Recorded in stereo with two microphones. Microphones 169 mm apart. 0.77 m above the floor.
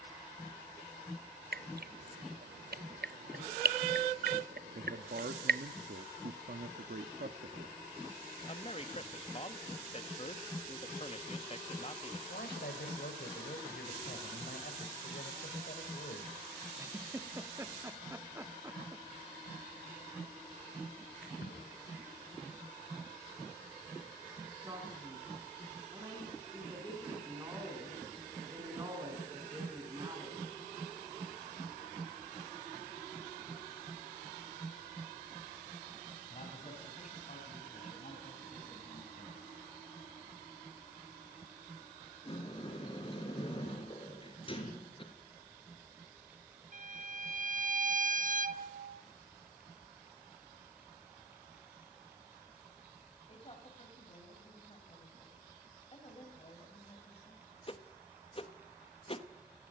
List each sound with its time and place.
1.5 s dripping: 65° right (ahead or behind), 0.6 m
4.8 s a man speaking: 70° right (ahead or behind), 0.9 m
8.5 s a man speaking: 35° left (ahead or behind), 0.7 m
12.3 s a man speaking: 70° left (ahead or behind), 4 m
16.8 s a giggle: 15° right (ahead or behind), 1.0 m
21.2 s a splash: 80° left, 6.5 m
24.6 s a man speaking: 20° right (ahead or behind), 9.5 m
36.3 s a man speaking: 45° left (ahead or behind), 4.5 m
42.2 s a sliding door: 30° left (ahead or behind), 3 m
46.7 s a violin: 50° right (ahead or behind), 0.6 m
53.3 s a woman speaking: 35° left (ahead or behind), 6 m
57.7 s a whoosh: 35° left (ahead or behind), 1.1 m